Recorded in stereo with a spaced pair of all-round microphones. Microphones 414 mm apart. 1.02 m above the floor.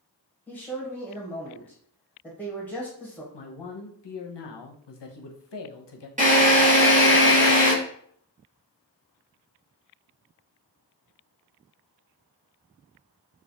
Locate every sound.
0.5 s a man speaking: 5° left (ahead or behind), 0.9 m
3.3 s a man speaking: 80° left, 0.5 m
6.2 s a drill: 20° right (ahead or behind), 0.8 m